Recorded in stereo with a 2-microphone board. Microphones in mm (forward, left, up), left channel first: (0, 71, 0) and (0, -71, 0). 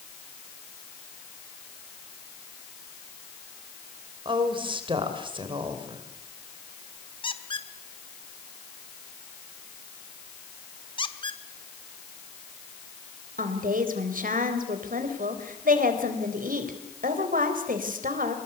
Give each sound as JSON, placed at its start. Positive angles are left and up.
{"t": 4.2, "sound": "a woman speaking", "side_deg": -35, "distance_m": 3.0}
{"t": 7.2, "sound": "a squeak", "side_deg": 35, "distance_m": 1.3}
{"t": 13.4, "sound": "a woman speaking", "side_deg": -70, "distance_m": 3.0}